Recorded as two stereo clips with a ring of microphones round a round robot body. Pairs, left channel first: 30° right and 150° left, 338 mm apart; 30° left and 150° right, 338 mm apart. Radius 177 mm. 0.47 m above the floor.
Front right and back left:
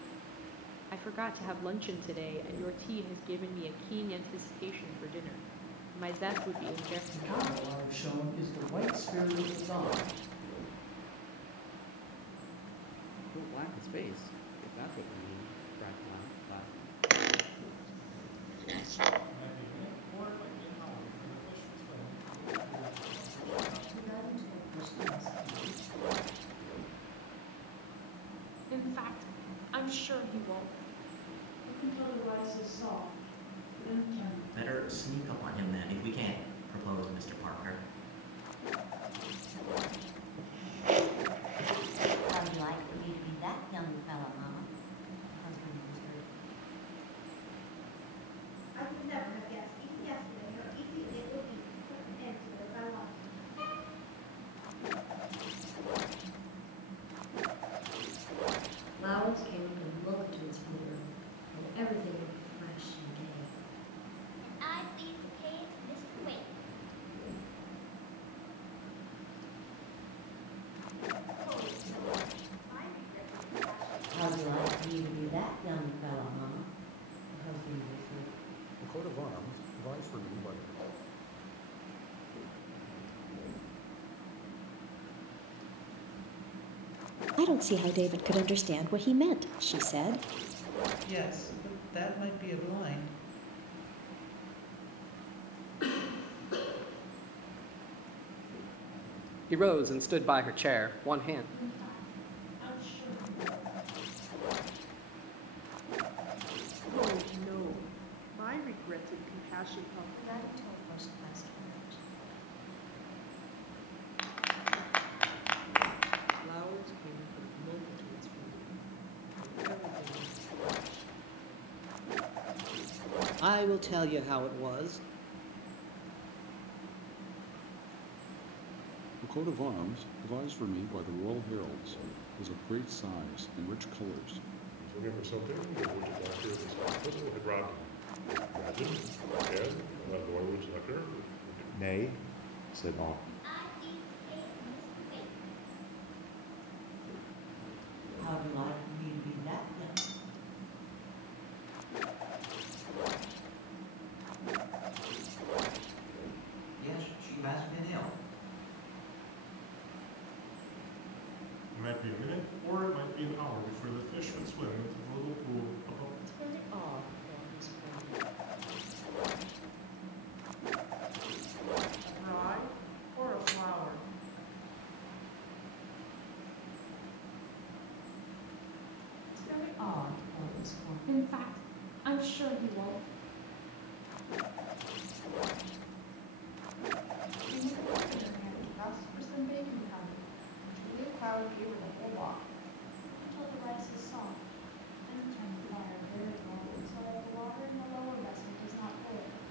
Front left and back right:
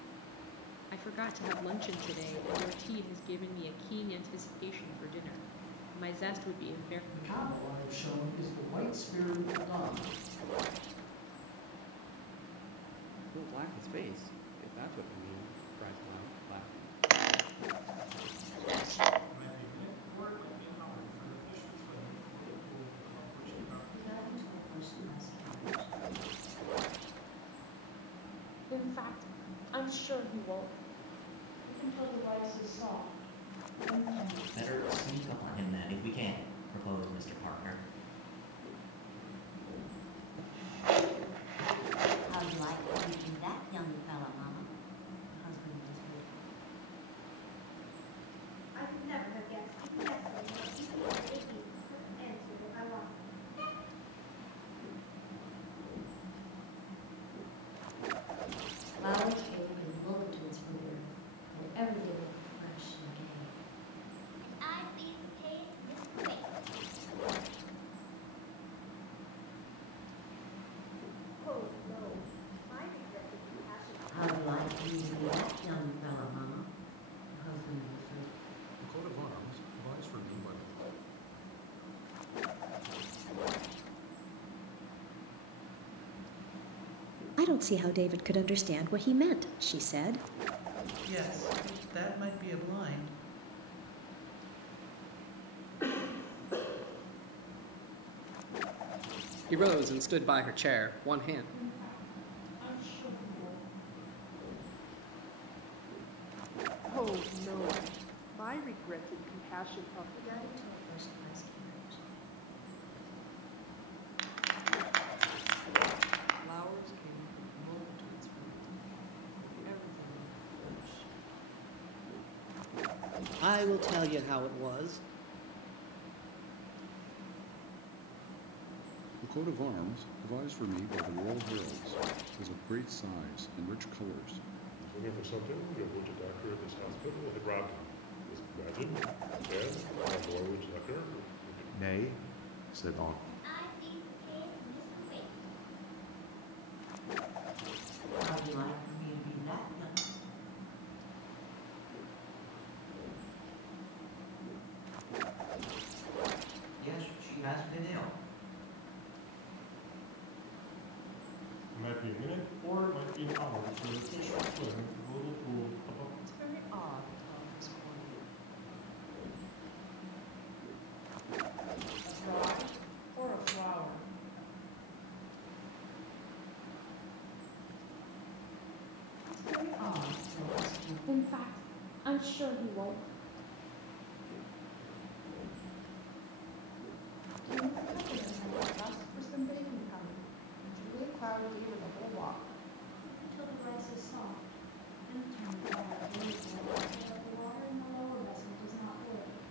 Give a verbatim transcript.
I forgot to have luncheon today, and your tea has given me a keen anticipation for dinner. My zest would be injected. Now, what I've shown is the white sphere of its eyes. Go black his face, if that's what you mean, cried Cloud, laughing. eleven twenty-four students have reached the campus. In fact, I'm sure he won't. We can tell the wisest saw. eleven thirty. Better sneak up on him then, if we can, proposed Mister Parker. How likely you'd be that young fella, Mama? The husband was urging. I would never have guessed, even yesterday, how easy it would be to put an end to it if I wanted to. Clouds rode in the multitude's favor, and everything looked fresh and gay. And I'm pleased to pay it to Mister Waite. Whoa, Tilly. My executive passion. How'd you like for you to be that young fella, Mama? The husband was urging. The coat of arms provides for me both. I don't see how David could understand what he meant, she said. Yes, but that might be a blind. He rose and stood by her chair, one hand. In fact, I'm sure he won't. Oh, no. My regretted compassion part. eleven to a first class carriage. Flowers grew from multitudes favor, and everything looked fresh. I will tell you how it was. The coat of arms, devised for me by the Royal Heralds, was of great size and rich colors. He's looking for something of which a doctor at this hospital had robbed him. Just imagine, and a loyal instructor. Nay, said Hawk. How'd you like for me to be that young? Yes, she has been ill. It might be a minute, or it might be an hour before the fish would swim into the little pool above. Spend it all upon his bride. A bride or a flower? Spend it all upon his bride. In fact, I'm sure he won't. In the refrigerator, ask for some baking powder. Julia Cloud gave it a whole lot. You can tell the wisest saw. And turn the fire very low, so that the water in the lower vessel does not boil.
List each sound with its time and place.
0.9 s a woman speaking: 65° left, 0.9 m
7.1 s a man speaking: 55° left, 3 m
13.3 s a man speaking: 90° right, 1.1 m
17.0 s a squeak: 155° right, 0.6 m
19.3 s a man speaking: 105° right, 4.5 m
23.9 s a woman speaking: 25° left, 7 m
28.7 s a woman speaking: 110° left, 1.9 m
31.7 s a woman speaking: 15° left, 3 m
34.5 s a man speaking: 95° left, 4 m
40.4 s a drawer: 140° right, 1.4 m
42.3 s a woman speaking: 5° right, 3 m
48.8 s a woman speaking: 35° left, 6.5 m
53.6 s a violin: 15° left, 4.5 m
59.0 s a woman speaking: 20° left, 5.5 m
64.4 s a woman speaking: 175° left, 3.5 m
71.4 s a woman speaking: 50° right, 2.5 m
74.1 s a woman speaking: 85° left, 2.5 m
78.8 s a man speaking: 110° right, 1.9 m
80.8 s a whoosh: 15° right, 4.5 m
87.4 s a woman speaking: 160° right, 0.9 m
91.1 s a woman speaking: 95° right, 2.5 m
95.8 s a cough: 50° right, 1.3 m
99.5 s a man speaking: 130° right, 0.9 m
101.5 s a woman speaking: 5° right, 4.5 m
106.9 s a woman speaking: 115° left, 1.2 m
110.1 s a woman speaking: 25° right, 2.5 m
114.2 s a clap: 115° right, 1.1 m
116.4 s a woman speaking: 155° right, 1.8 m
123.4 s a man speaking: 175° right, 0.8 m
129.2 s a man speaking: 160° right, 0.8 m
134.8 s a man speaking: 90° left, 2 m
141.7 s a man speaking: 25° left, 0.9 m
143.2 s a woman speaking: 25° left, 7.5 m
148.2 s a woman speaking: 80° left, 5 m
150.0 s cutlery clinking: 120° right, 2 m
156.8 s a man speaking: 5° left, 7 m
161.7 s a man speaking: 105° left, 4 m
166.2 s a woman speaking: 140° right, 2.5 m
172.1 s a woman speaking: 95° left, 3 m
173.4 s dripping: 165° left, 0.6 m
179.3 s a woman speaking: 15° right, 5 m
181.1 s a woman speaking: 135° left, 1.8 m
187.4 s a woman speaking: 50° right, 3.5 m
193.1 s a woman speaking: 35° right, 5.5 m